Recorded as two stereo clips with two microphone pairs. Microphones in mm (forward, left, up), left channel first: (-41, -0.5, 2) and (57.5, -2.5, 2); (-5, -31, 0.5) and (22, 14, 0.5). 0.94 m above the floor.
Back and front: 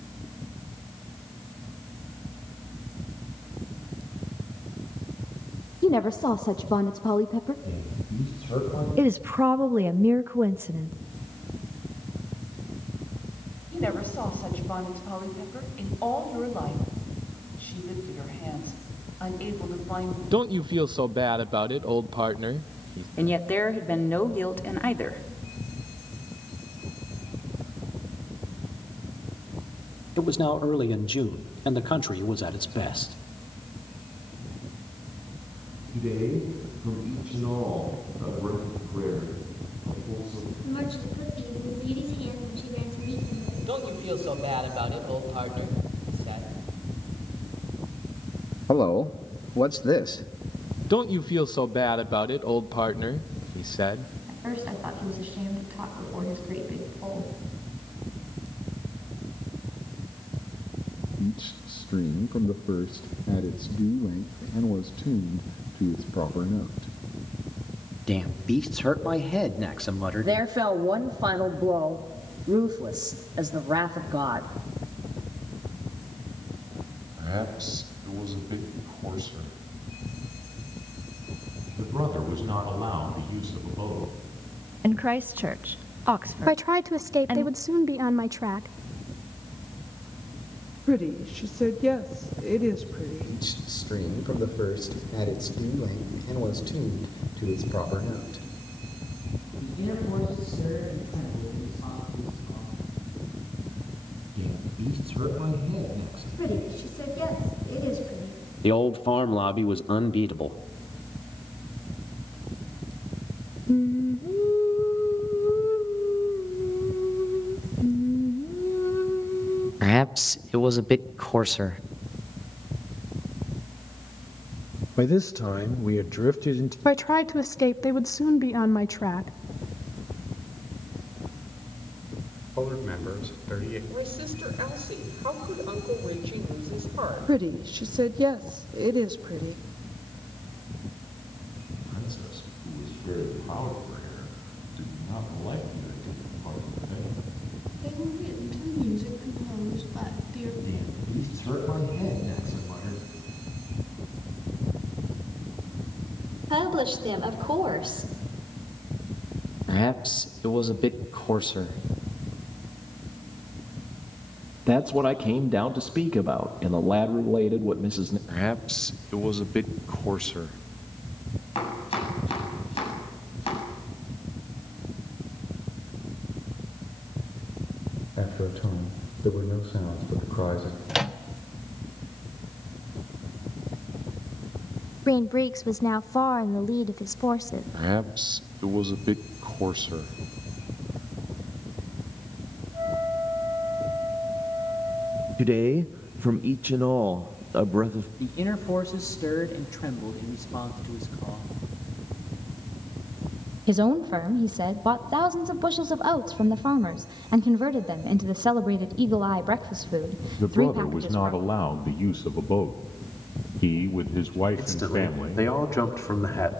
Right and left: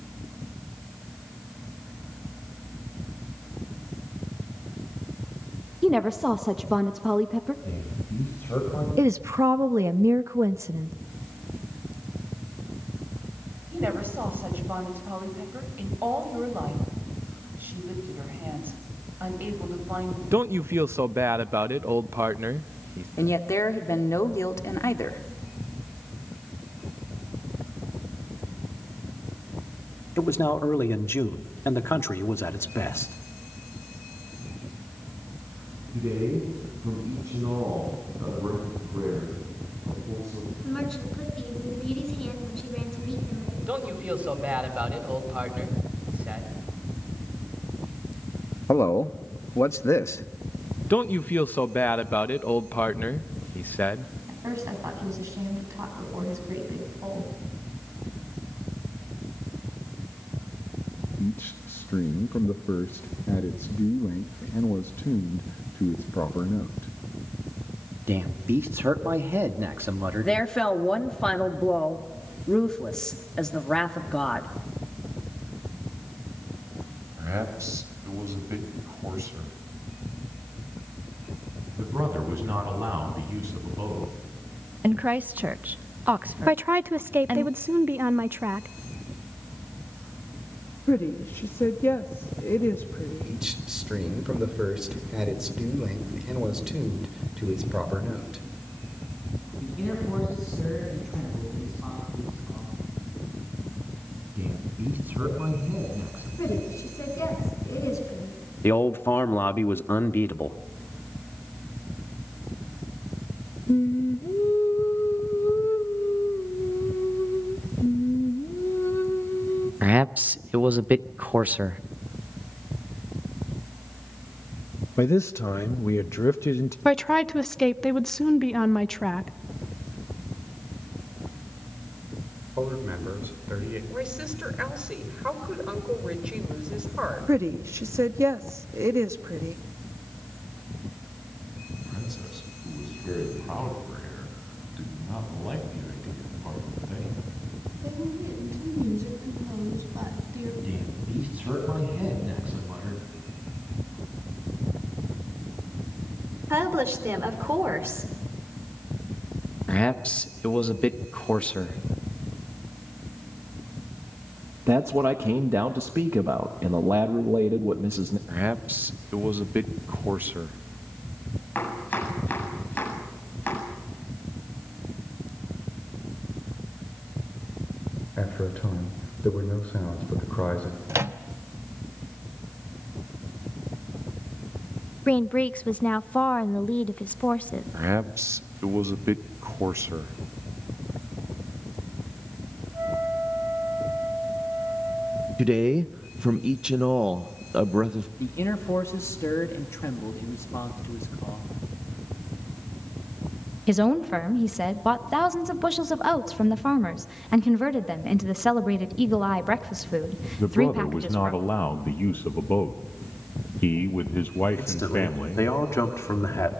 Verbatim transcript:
You never saw such bonnets, Polly Pepper. It is probably a mere coincidence. You never saw such bonnets, Polly Pepper, in all your life. She lifted her hands, unable to find... Don't you feel so bad about it, old partner? And yet there had been no guilt in either. It was now early in June, and the country was at its best. Today, from each and all, a breath of prayer, a pulse of... The merchant put these in Beauty's hands and she ran to meet him. Don't you feel so bad about it, old partner? He said. Hello, what's this? Don't you feel so bad about it, old partner? He said. At first I thought he was ashamed to talk before his great big pole. Each string from the first had its due length and was tuned to its proper note. Damn beasts hurt my head, Naxa muttered. There fell one final blow, ruthless as the wrath of God. Perhaps it was a bit coarser. The brother was not allowed the use of a bow. In Christchurch, Oxford. If I tried to escape, and they would soon be on my track. Pretty, she said. Yes, it is pretty. Each string from the first had its due length and was tuned to its proper note. The air forces stirred and trembled in its off-beat song. Damn beasts hurt my head next. Pretty, she said. Yes, it is pretty. The old farm lobby was unbeatable. Perhaps it was a bit coarser. By this time, we had drifted into... If I tried to escape, they would soon be on my track. Colored members, thirty-eight. My sister Elsie, how could Uncle Richie lose his heart? Pretty, she said. Yes, it is pretty. The princess, who was very proud of her hair, did not like the idea of part of the fame. They were written to music composed by dear... Damn beasts hurt my head, Naxa muttered. Publish them, of course. Perhaps it was a bit coarser. That's what I came down to speak about, and the lad related what Missus N Perhaps it was a bit coarser. After a time, there were no sounds but the cries. Brain Breeks was now far in the lead of his forces. Perhaps it was a bit coarser. Today, from each and all, a breath of... The inner forces stirred and trembled in response to his call. His own firm, he said, bought thousands of bushels of oats from the farmers and converted them into the celebrated Eagle Eye breakfast food. The Three brother was not allowed the use of a boat. He, with his wife Instantly, and family... They all jumped from the hat.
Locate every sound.
5.8 s a woman speaking: 145° left, 1.1 m
7.6 s a man speaking: 165° right, 5 m
9.0 s a woman speaking: 60° left, 0.9 m
13.7 s a woman speaking: 105° left, 5.5 m
20.3 s a man speaking: 30° left, 0.5 m
23.2 s a woman speaking: 110° right, 2 m
30.2 s a man speaking: 150° right, 1.6 m
35.9 s a man speaking: 75° left, 7.5 m
40.6 s a woman speaking: 160° left, 8.5 m
43.7 s a man speaking: straight ahead, 5.5 m
48.7 s a man speaking: 140° right, 0.9 m
50.9 s a man speaking: 160° right, 0.8 m
54.3 s a woman speaking: 70° left, 8.5 m
61.2 s a man speaking: 150° right, 1.0 m
68.1 s a man speaking: 90° left, 2.0 m
70.2 s a woman speaking: 45° right, 1.7 m
77.2 s a man speaking: 40° left, 4.5 m
81.8 s a man speaking: 45° left, 6.5 m
84.8 s a woman speaking: 50° left, 0.7 m
86.5 s a woman speaking: 35° left, 0.5 m
90.9 s a woman speaking: 95° right, 1.5 m
93.2 s a man speaking: 135° left, 4 m
99.6 s a man speaking: 150° left, 8 m
104.3 s a man speaking: 10° left, 8 m
106.4 s a woman speaking: 140° right, 9.5 m
108.6 s a man speaking: 160° right, 1.3 m
113.7 s singing: 120° right, 1.2 m
119.8 s a man speaking: 85° left, 0.6 m
125.0 s a man speaking: 125° right, 0.6 m
126.8 s a woman speaking: 170° left, 0.8 m
132.6 s a man speaking: 100° left, 4.5 m
133.9 s a woman speaking: 10° right, 4.5 m
137.3 s a woman speaking: 35° left, 1.2 m
141.7 s a man speaking: 145° left, 8 m
147.8 s a woman speaking: 85° left, 5.5 m
150.6 s a man speaking: 120° left, 9 m
156.5 s a woman speaking: 25° left, 3.5 m
159.7 s a man speaking: 175° right, 1.3 m
164.7 s a man speaking: 75° left, 1.1 m
168.3 s a man speaking: 95° left, 1.1 m
171.6 s chopping: 175° right, 8.5 m
178.2 s a man speaking: 175° left, 3 m
180.9 s a microwave: 85° left, 1.0 m
185.1 s a woman speaking: 155° right, 0.5 m
187.7 s a man speaking: 35° left, 0.8 m
192.7 s a flute: 45° left, 3.5 m
195.4 s a man speaking: 5° left, 0.6 m
198.2 s a man speaking: 130° right, 1.8 m
203.7 s a woman speaking: 25° right, 1.4 m
210.4 s a man speaking: 150° right, 1.1 m
214.6 s a man speaking: 125° right, 2.5 m